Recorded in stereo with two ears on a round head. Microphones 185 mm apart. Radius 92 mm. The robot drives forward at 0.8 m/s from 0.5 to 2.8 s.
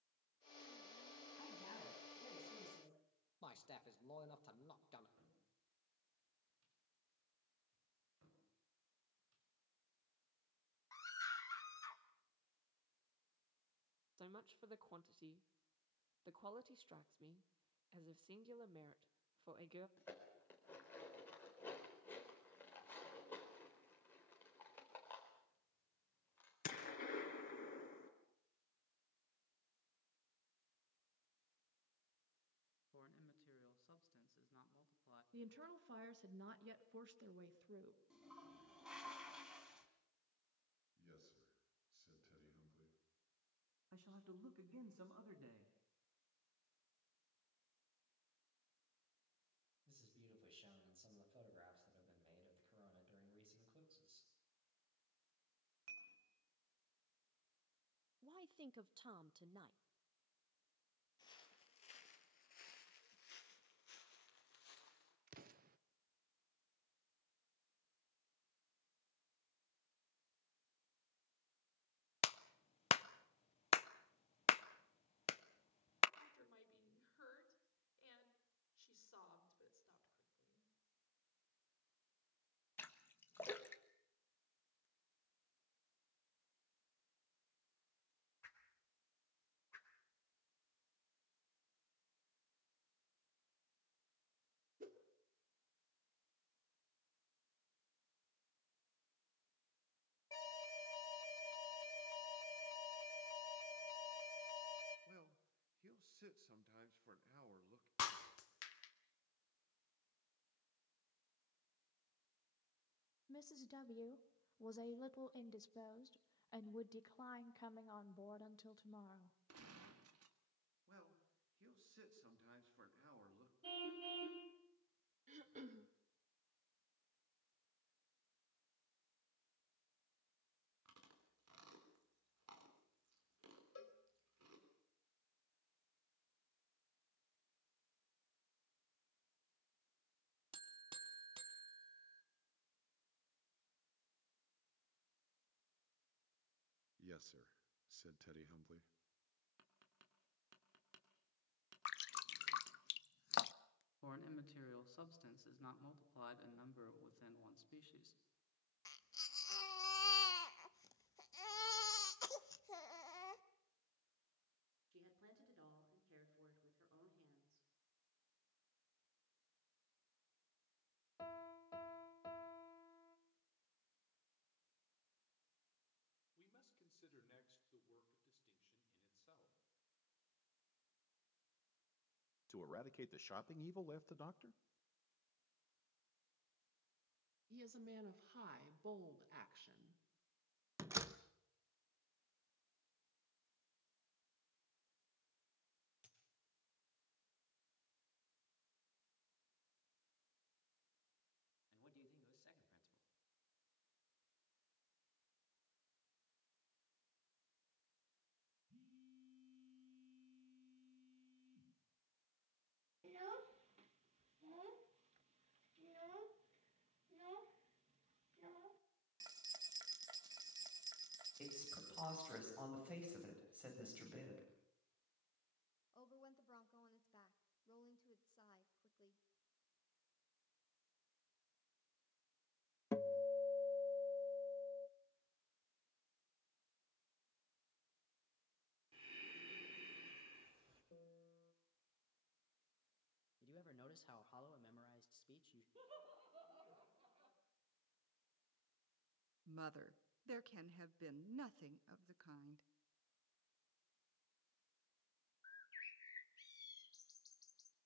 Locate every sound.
1.4 s a woman speaking: 25° left (ahead or behind), 8.5 m
3.4 s a man speaking: 25° left (ahead or behind), 2 m
5.2 s a cupboard door: 70° right (ahead or behind), 6 m
10.9 s a scream: 15° left (ahead or behind), 1.6 m
14.2 s a woman speaking: 25° right (ahead or behind), 0.9 m
20.0 s dishes clattering: 10° left (ahead or behind), 4 m
26.6 s a gunshot: 40° left (ahead or behind), 3 m
32.9 s a man speaking: 65° left (ahead or behind), 2.0 m
35.3 s a woman speaking: 55° right (ahead or behind), 1.8 m
38.1 s a toilet flushing: 5° right (ahead or behind), 3 m
41.0 s a man speaking: 55° right (ahead or behind), 7.5 m
43.9 s a man speaking: 80° right, 2 m
49.9 s a man speaking: 30° right (ahead or behind), 7 m
55.9 s dishes clattering: 70° right (ahead or behind), 5 m
58.2 s a woman speaking: 25° right (ahead or behind), 0.6 m
61.2 s footsteps: 20° left (ahead or behind), 2 m; by 65.2 s 55° left (ahead or behind), 3 m
65.3 s an explosion: 45° right (ahead or behind), 0.8 m
72.2 s a clap: 30° left (ahead or behind), 0.6 m
76.2 s a woman speaking: 65° left (ahead or behind), 3.5 m
82.8 s a splash: 10° left (ahead or behind), 1.4 m
88.4 s a whoosh: 10° left (ahead or behind), 4 m
94.8 s a whoosh: 40° right (ahead or behind), 1.8 m
100.3 s an alarm: 20° left (ahead or behind), 3.5 m
105.1 s a man speaking: 45° right (ahead or behind), 1.3 m
108.0 s breaking glass: 75° left (ahead or behind), 2.0 m
113.3 s a woman speaking: 20° left (ahead or behind), 1.3 m
119.5 s a gunshot: 80° right, 1.9 m
120.9 s a man speaking: 65° right (ahead or behind), 3.5 m
123.6 s a car horn: 25° right (ahead or behind), 4 m
125.3 s throat clearing: 35° right (ahead or behind), 1.3 m
130.8 s chewing: 85° right, 4 m
133.8 s a cowbell: 70° left (ahead or behind), 3.5 m
140.5 s a buzzer: 25° right (ahead or behind), 1.2 m
147.0 s a man speaking: 60° right (ahead or behind), 0.7 m
149.6 s tapping: 60° right (ahead or behind), 2 m
151.8 s dripping: 55° left (ahead or behind), 0.5 m
154.0 s a man speaking: 80° left, 2.5 m
158.8 s a baby crying: 15° left (ahead or behind), 0.8 m
164.9 s a woman speaking: 75° right (ahead or behind), 4 m
171.2 s a piano: 15° left (ahead or behind), 1.3 m
176.4 s a man speaking: 30° left (ahead or behind), 4.5 m
182.5 s a man speaking: 15° left (ahead or behind), 0.7 m
187.5 s a woman speaking: 50° right (ahead or behind), 1.9 m
190.8 s a door slam: 15° right (ahead or behind), 0.8 m
196.0 s a dropped coin: 5° right (ahead or behind), 4.5 m
201.7 s a man speaking: 80° left, 3.5 m
208.7 s a phone buzzing: 80° right, 8.5 m
213.0 s a child speaking: 30° right (ahead or behind), 0.6 m
219.2 s keys jangling: 20° right (ahead or behind), 0.7 m
221.4 s a woman speaking: 5° right (ahead or behind), 8 m
225.9 s a woman speaking: 20° left (ahead or behind), 1.5 m
232.9 s a guitar: 15° left (ahead or behind), 0.6 m
238.9 s breathing: 25° right (ahead or behind), 4.5 m
240.9 s a piano: 55° left (ahead or behind), 1.9 m
243.4 s a man speaking: 25° left (ahead or behind), 1.4 m
245.8 s laughter: 30° right (ahead or behind), 3 m
249.5 s a woman speaking: 75° right (ahead or behind), 0.7 m
255.4 s a bird: 20° left (ahead or behind), 0.8 m